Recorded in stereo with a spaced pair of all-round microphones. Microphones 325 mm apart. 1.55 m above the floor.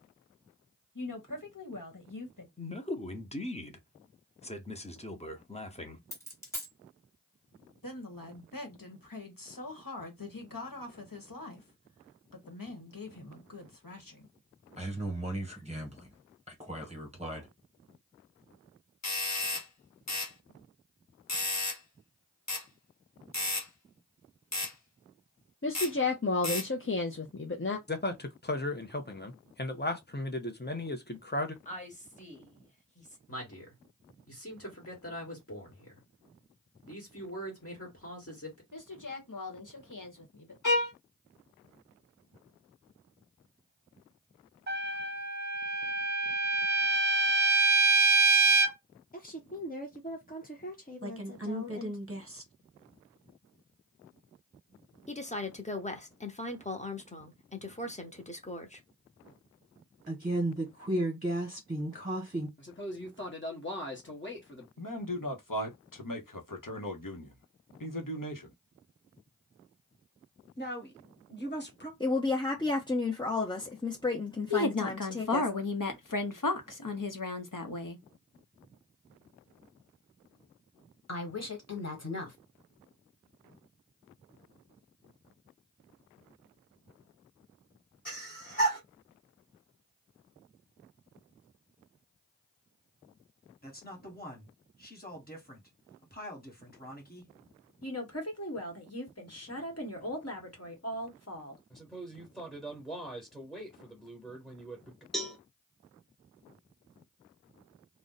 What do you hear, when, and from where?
0.9 s a woman speaking: 70° left (ahead or behind), 1.1 m
2.6 s a man speaking: 20° left (ahead or behind), 0.7 m
6.1 s a dropped coin: 10° left (ahead or behind), 1.1 m
7.8 s a woman speaking: 80° left, 1.1 m
14.8 s a man speaking: 20° right (ahead or behind), 1.2 m
19.0 s a doorbell: 55° left (ahead or behind), 1.0 m
25.6 s a woman speaking: 40° left (ahead or behind), 0.5 m
27.9 s a man speaking: 30° left (ahead or behind), 0.7 m
31.6 s a woman speaking: 20° left (ahead or behind), 1.3 m
33.3 s a man speaking: 45° left (ahead or behind), 1.2 m
38.7 s a woman speaking: 65° left (ahead or behind), 1.0 m
40.6 s a violin: 65° left (ahead or behind), 1.0 m
44.7 s a trumpet: 30° right (ahead or behind), 0.8 m
49.1 s a woman speaking: 25° left (ahead or behind), 0.6 m
51.0 s a woman speaking: 40° right (ahead or behind), 0.8 m
55.1 s a woman speaking: 20° left (ahead or behind), 0.8 m
60.1 s a woman speaking: 25° right (ahead or behind), 1.0 m
62.6 s a man speaking: 35° left (ahead or behind), 1.0 m
64.8 s a man speaking: 70° left (ahead or behind), 0.9 m
70.6 s a woman speaking: 30° left (ahead or behind), 1.3 m
72.0 s a woman speaking: 15° left (ahead or behind), 0.6 m
74.5 s a woman speaking: 70° left (ahead or behind), 0.7 m
81.1 s a woman speaking: 50° left (ahead or behind), 1.3 m
88.0 s breathing: 25° left (ahead or behind), 1.7 m
93.6 s a man speaking: 25° left (ahead or behind), 1.3 m
97.8 s a woman speaking: 45° left (ahead or behind), 1.2 m
101.7 s a man speaking: centre (ahead or behind), 0.8 m
105.1 s a cowbell: centre (ahead or behind), 0.7 m